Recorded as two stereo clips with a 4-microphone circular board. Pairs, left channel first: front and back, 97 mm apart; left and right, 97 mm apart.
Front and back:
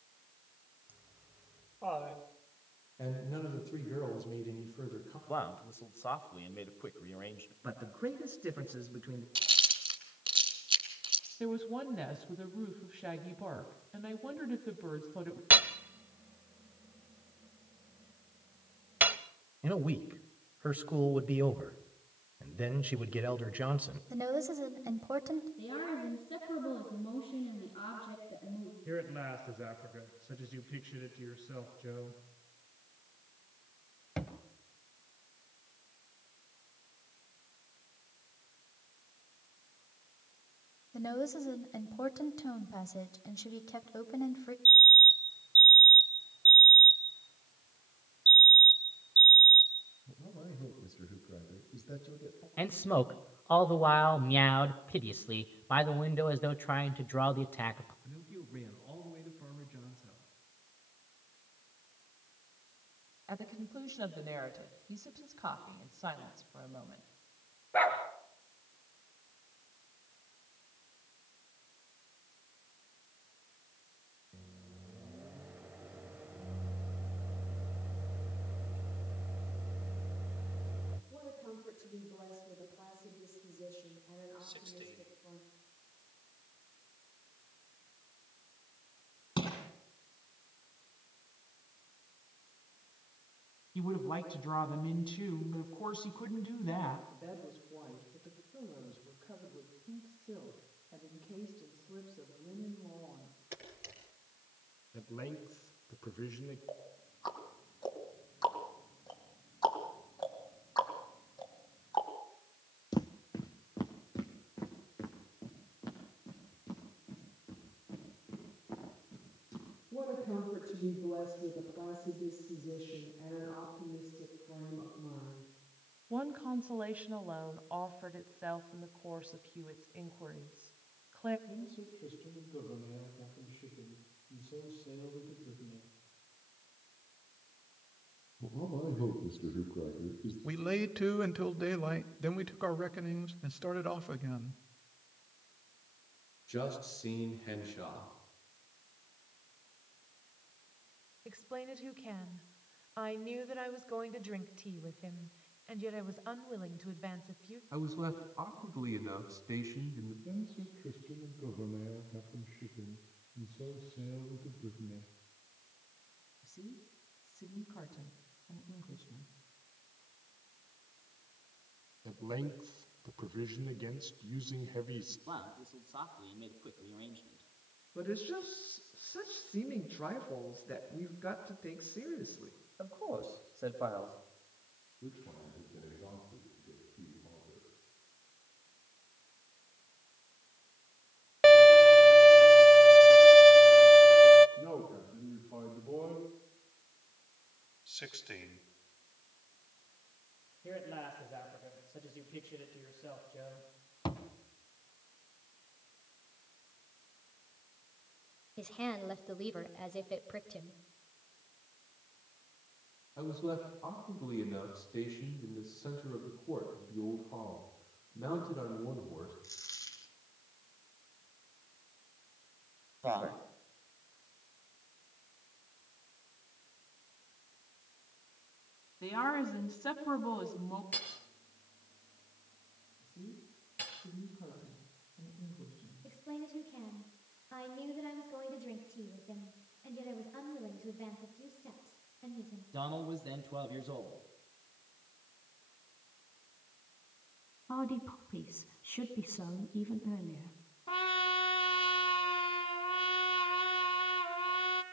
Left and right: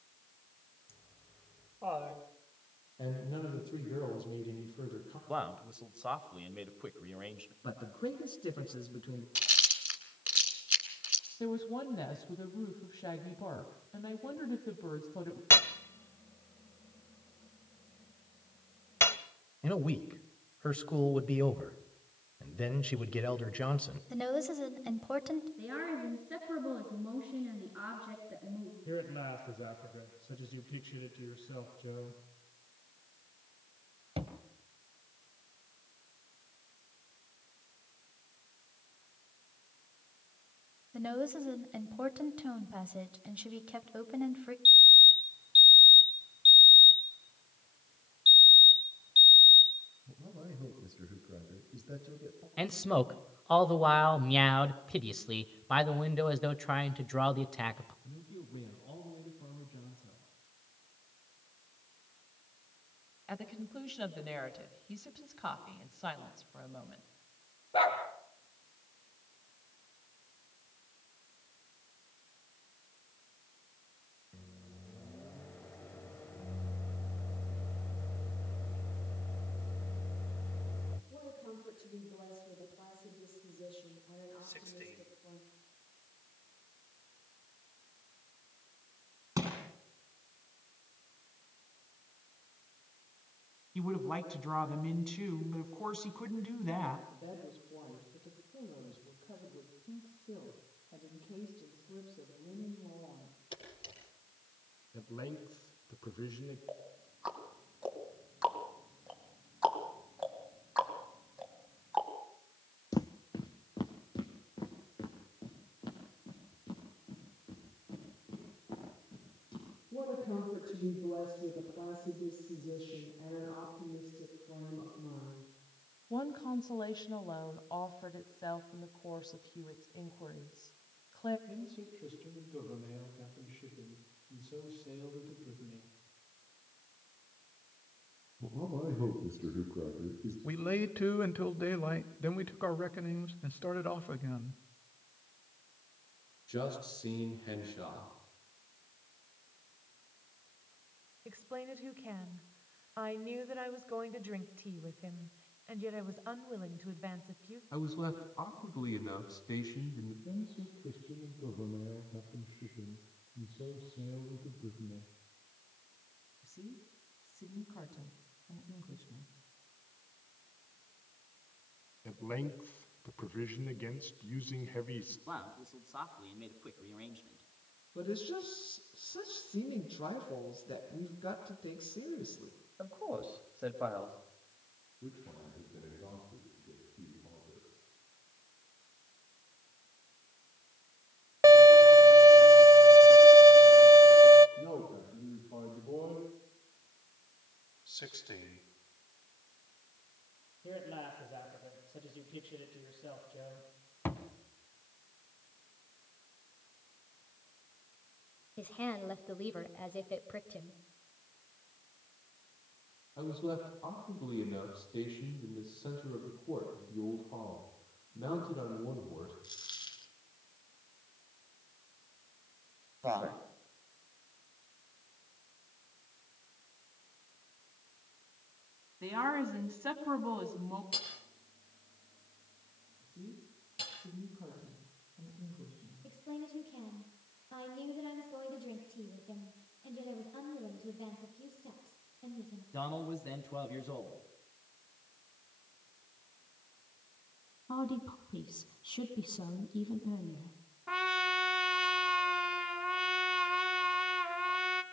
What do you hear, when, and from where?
0.9 s laughter: 120° left, 1.7 m; by 2.2 s 60° right, 1.7 m
3.0 s a man speaking: 55° left, 7 m
5.3 s a man speaking: 20° right, 1.0 m
7.6 s a man speaking: 110° left, 3.5 m
9.3 s chewing: 165° right, 2 m
11.4 s a woman speaking: 100° left, 1.6 m
15.5 s hammering: 125° left, 0.6 m
19.6 s a man speaking: 140° left, 1.2 m
24.1 s a woman speaking: 175° right, 1.3 m
25.6 s a woman speaking: 15° right, 4.5 m
28.9 s a man speaking: 105° left, 4 m
34.2 s a thud: 80° right, 1.6 m
40.9 s a woman speaking: 20° right, 1.1 m
44.6 s a fire alarm: 170° right, 3 m
50.1 s a man speaking: 35° right, 3.5 m
52.6 s a man speaking: 10° left, 0.9 m
58.0 s a man speaking: 100° left, 4.5 m
63.3 s a woman speaking: straight behind, 1.8 m
67.7 s a dog barking: 70° left, 2 m
74.3 s a microwave: 130° left, 0.8 m
81.1 s a woman speaking: 65° left, 8.5 m
84.4 s a man speaking: 155° left, 4 m
89.4 s crushing: 30° right, 5 m
93.8 s a woman speaking: 5° left, 3 m
97.1 s a woman speaking: 85° left, 9.5 m
103.5 s a camera shutter: 110° left, 5.5 m
104.9 s a man speaking: 50° left, 3 m
106.7 s ticking: 15° right, 2.5 m
112.9 s footsteps: 40° left, 0.6 m; by 119.6 s 50° left, 10.5 m
119.9 s a woman speaking: 60° left, 6.5 m
126.1 s a woman speaking: 110° left, 1.4 m
131.5 s a man speaking: straight ahead, 8.5 m
138.4 s a man speaking: 30° right, 7.5 m
140.4 s a man speaking: 100° left, 0.9 m
146.5 s a man speaking: 50° left, 6 m
151.2 s a woman speaking: 120° right, 1.0 m
157.7 s a man speaking: 130° left, 3 m
160.2 s a man speaking: 90° left, 5 m
166.4 s a woman speaking: 40° left, 2.5 m
172.1 s a man speaking: 160° left, 1.7 m
175.3 s a man speaking: 170° right, 2 m
177.9 s a woman speaking: 70° left, 4 m
182.8 s a man speaking: 150° right, 1.8 m
185.0 s a man speaking: 35° left, 8.5 m
191.4 s a violin: 90° right, 0.7 m
194.6 s a man speaking: 85° left, 9 m
197.9 s a man speaking: 95° left, 1.3 m
200.6 s a man speaking: 60° left, 7 m
204.1 s a thud: 25° left, 1.1 m
208.6 s a woman speaking: 65° left, 0.9 m
213.2 s a man speaking: 50° left, 8 m
219.4 s a dropped coin: 50° left, 1.3 m
223.0 s a man speaking: 130° right, 2.0 m
229.0 s a woman speaking: 30° right, 2.5 m
230.9 s hammering: 70° left, 5 m
233.0 s a woman speaking: straight ahead, 9 m
236.0 s a woman speaking: 60° left, 6.5 m
242.7 s a man speaking: 150° left, 2 m
247.7 s a woman speaking: 65° left, 2 m
250.9 s a trumpet: 10° right, 1.1 m